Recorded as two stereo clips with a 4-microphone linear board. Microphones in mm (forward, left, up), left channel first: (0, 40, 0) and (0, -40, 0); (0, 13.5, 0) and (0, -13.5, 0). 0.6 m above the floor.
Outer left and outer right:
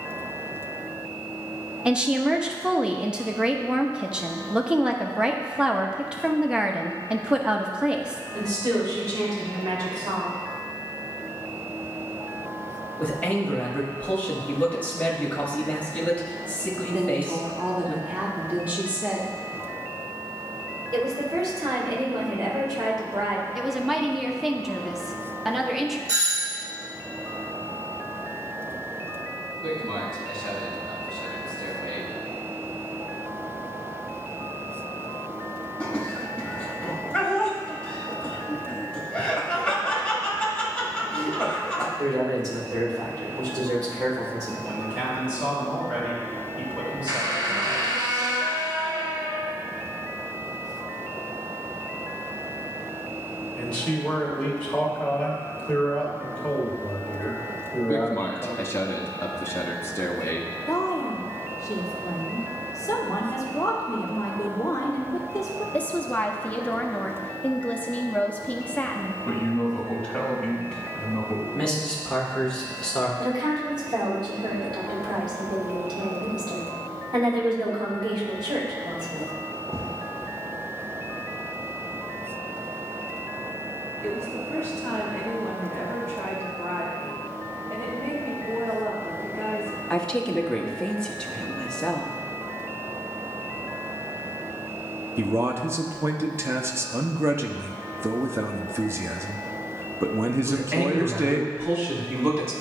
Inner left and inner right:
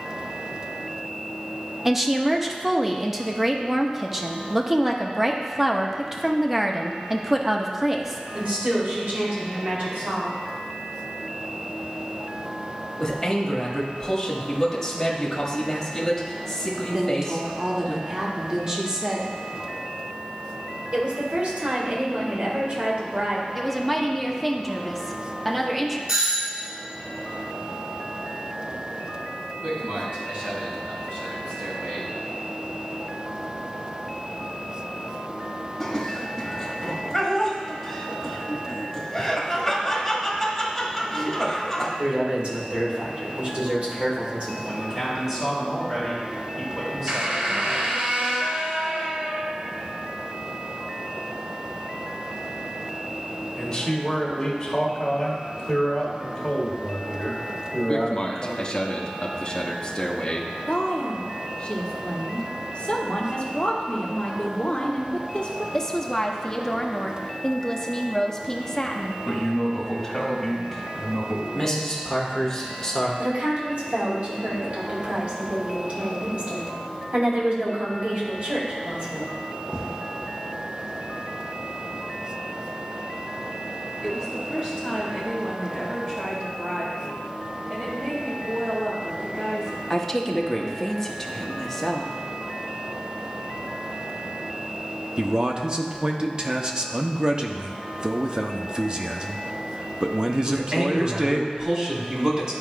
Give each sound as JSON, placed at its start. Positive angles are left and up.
{"t": 1.9, "sound": "a woman speaking", "side_deg": -10, "distance_m": 0.6}
{"t": 8.3, "sound": "a woman speaking", "side_deg": -60, "distance_m": 3.0}
{"t": 13.0, "sound": "a man speaking", "side_deg": 20, "distance_m": 1.2}
{"t": 16.9, "sound": "a woman speaking", "side_deg": -20, "distance_m": 1.0}
{"t": 20.9, "sound": "a woman speaking", "side_deg": -50, "distance_m": 1.7}
{"t": 23.6, "sound": "a woman speaking", "side_deg": -5, "distance_m": 0.7}
{"t": 26.1, "sound": "a doorbell", "side_deg": -40, "distance_m": 2.0}
{"t": 29.6, "sound": "a man speaking", "side_deg": -75, "distance_m": 3.0}
{"t": 35.8, "sound": "laughter", "side_deg": 5, "distance_m": 1.2}
{"t": 42.0, "sound": "a man speaking", "side_deg": -55, "distance_m": 2.5}
{"t": 44.7, "sound": "a man speaking", "side_deg": -20, "distance_m": 3.0}
{"t": 47.1, "sound": "a squeak", "side_deg": -55, "distance_m": 0.9}
{"t": 53.5, "sound": "a man speaking", "side_deg": 10, "distance_m": 2.0}
{"t": 57.9, "sound": "a man speaking", "side_deg": 30, "distance_m": 0.7}
{"t": 60.7, "sound": "a woman speaking", "side_deg": 40, "distance_m": 1.1}
{"t": 65.7, "sound": "a woman speaking", "side_deg": 20, "distance_m": 0.6}
{"t": 69.2, "sound": "a man speaking", "side_deg": 10, "distance_m": 1.1}
{"t": 71.5, "sound": "a man speaking", "side_deg": 10, "distance_m": 1.5}
{"t": 73.2, "sound": "a woman speaking", "side_deg": -65, "distance_m": 2.5}
{"t": 79.7, "sound": "an explosion", "side_deg": -50, "distance_m": 2.5}
{"t": 84.0, "sound": "a woman speaking", "side_deg": -40, "distance_m": 3.0}
{"t": 89.9, "sound": "a woman speaking", "side_deg": 10, "distance_m": 0.7}
{"t": 95.2, "sound": "a man speaking", "side_deg": -30, "distance_m": 0.6}
{"t": 100.5, "sound": "a man speaking", "side_deg": -35, "distance_m": 1.7}